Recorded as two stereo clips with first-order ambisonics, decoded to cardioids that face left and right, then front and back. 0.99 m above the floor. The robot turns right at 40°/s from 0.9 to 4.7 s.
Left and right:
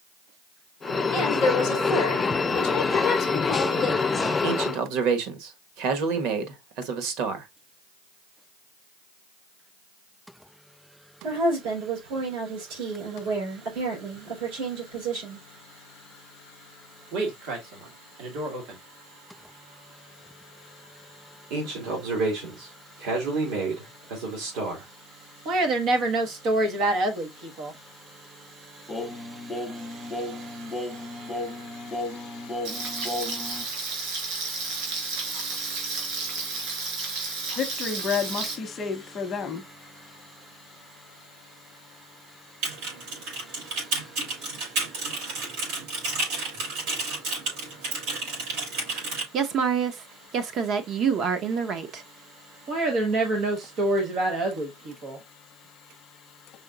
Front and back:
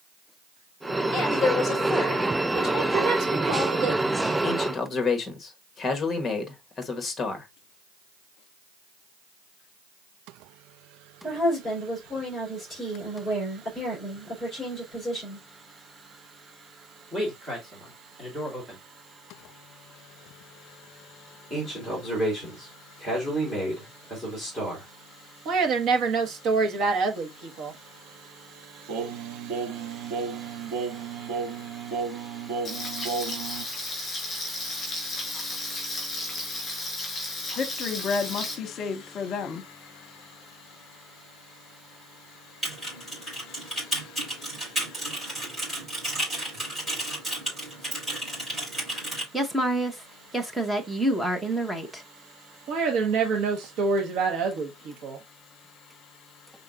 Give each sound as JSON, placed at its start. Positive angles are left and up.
{"t": 1.1, "sound": "a woman speaking", "azimuth_deg": 60, "distance_m": 3.0}
{"t": 4.4, "sound": "a man speaking", "azimuth_deg": -80, "distance_m": 1.2}
{"t": 11.2, "sound": "a woman speaking", "azimuth_deg": -95, "distance_m": 4.0}
{"t": 17.1, "sound": "a man speaking", "azimuth_deg": -100, "distance_m": 1.9}
{"t": 21.5, "sound": "a man speaking", "azimuth_deg": -100, "distance_m": 2.5}
{"t": 25.4, "sound": "a woman speaking", "azimuth_deg": -135, "distance_m": 1.3}
{"t": 28.9, "sound": "singing", "azimuth_deg": 175, "distance_m": 1.8}
{"t": 32.6, "sound": "frying", "azimuth_deg": -65, "distance_m": 3.0}
{"t": 37.6, "sound": "a woman speaking", "azimuth_deg": 35, "distance_m": 0.7}
{"t": 42.6, "sound": "typing on a keyboard", "azimuth_deg": -100, "distance_m": 4.5}
{"t": 49.3, "sound": "a woman speaking", "azimuth_deg": -95, "distance_m": 0.7}
{"t": 52.7, "sound": "a woman speaking", "azimuth_deg": -140, "distance_m": 1.0}